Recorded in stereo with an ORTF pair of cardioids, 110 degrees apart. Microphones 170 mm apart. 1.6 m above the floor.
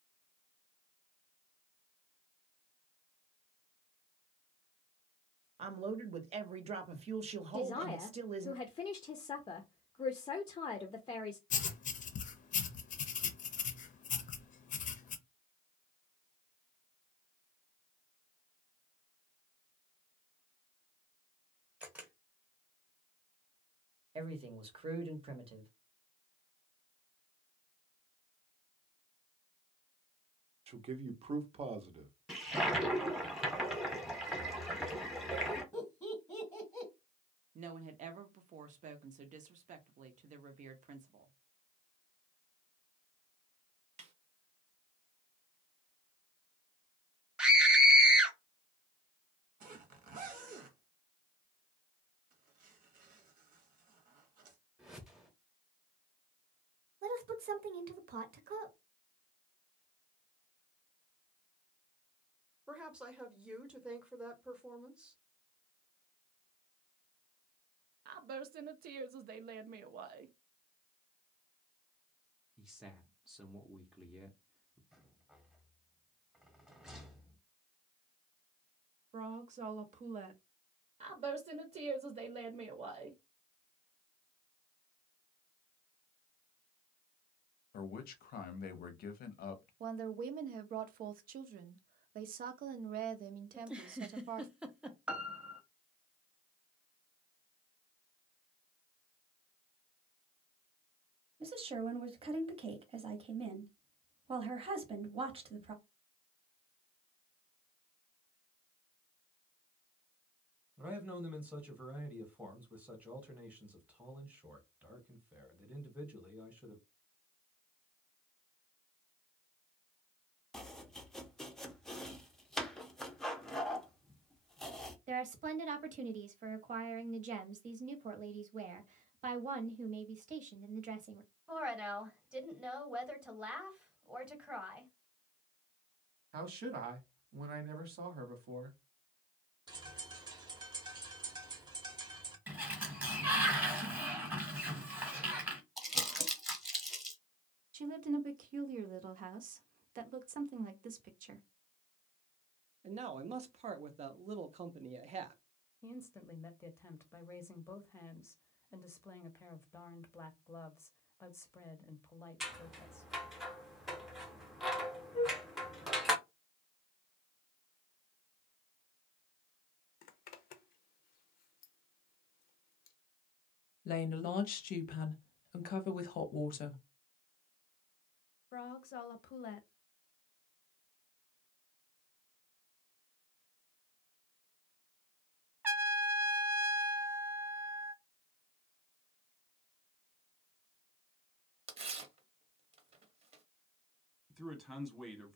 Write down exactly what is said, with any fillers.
I'm loaded with every drop of fuel she'll hold, Desire, and it still isn't. Who had finished his supper, grew so tired of the fairy's... Everything was crude and primitive. She'll give you proof positive. No one had ever before spoken so disrespectfully to their revered principal. Let us put something into the pot to cook. Perhaps I have you to thank for that performance? I burst into tears as they led me away. He sat, somewhat weakly yet. Frogs a la poulette. I burst into tears as they led me away. For which crime they were given up. When their women have brought forth children, they suckle and rear them in temples set apart. Missus Sherwin was cutting the cake as I came in, while her husband watched the pro- But I have known them in such a variety of forms, with such alternations of tall and short, dark and fair, that individually I should have... There are splendid opportunities for acquiring the gems these Newport ladies wear by one who may be stationed in the dressing room. Coronel didn't know whether to laugh or to cry. How should I, when I never saw her before? She lived in a peculiar little house that looked something like this picture. And now I must part with that little company I had. He instantly met the attempt by raising both hands and displaying a pair of darned black gloves, outspread in polite protest. Lay in a large stew pan and cover with hot water. Frogs a la poulette. Through a ton's weight of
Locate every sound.
5.6 s a man speaking: 40° right, 0.8 m
7.5 s a man speaking: 25° left, 0.5 m
11.5 s writing: 50° left, 0.6 m
21.8 s a camera shutter: 10° right, 0.9 m
24.1 s a man speaking: 35° right, 0.8 m
30.7 s a man speaking: 35° right, 0.7 m
32.3 s a toilet flushing: straight ahead, 1.0 m
35.7 s laughter: straight ahead, 1.1 m
37.5 s a woman speaking: 50° right, 0.6 m
44.0 s a snare drum: 40° right, 0.6 m
47.4 s a scream: 5° right, 0.6 m
49.6 s a zipper: 55° right, 0.9 m
54.8 s a whoosh: 5° right, 0.9 m
57.0 s a woman speaking: 65° right, 0.9 m
62.7 s a woman speaking: 5° right, 0.8 m
68.0 s a woman speaking: 65° right, 0.6 m
72.6 s a man speaking: 5° right, 0.6 m
74.9 s a rattle: 5° right, 1.0 m
79.1 s a woman speaking: 45° right, 0.8 m
81.0 s a woman speaking: 40° right, 0.8 m
87.7 s a man speaking: 60° left, 0.7 m
89.8 s a woman speaking: 60° right, 0.6 m
93.5 s a giggle: 5° right, 0.5 m
95.1 s a piano: 10° right, 0.5 m
101.4 s a woman speaking: 35° right, 0.9 m
110.8 s a man speaking: 10° right, 1.1 m
120.5 s chopping: straight ahead, 0.6 m
125.1 s a woman speaking: 50° right, 0.9 m
131.5 s a woman speaking: 5° right, 1.0 m
136.3 s a man speaking: 65° right, 1.0 m
139.7 s a bird: 25° right, 0.8 m
142.5 s a sliding door: 10° right, 1.0 m
145.8 s crumpling: straight ahead, 1.0 m
147.7 s a woman speaking: 55° right, 0.7 m
152.8 s a man speaking: 40° right, 0.6 m
155.8 s a woman speaking: 15° left, 0.7 m
162.4 s scissors: straight ahead, 0.8 m
165.2 s a flute: 35° left, 0.6 m
170.0 s a zipper: 65° left, 0.6 m
173.8 s a woman speaking: 60° left, 0.7 m
178.5 s a woman speaking: 65° left, 0.7 m
185.6 s a trumpet: 15° right, 0.5 m
191.7 s tearing paper: 35° right, 0.9 m
194.3 s a man speaking: straight ahead, 1.1 m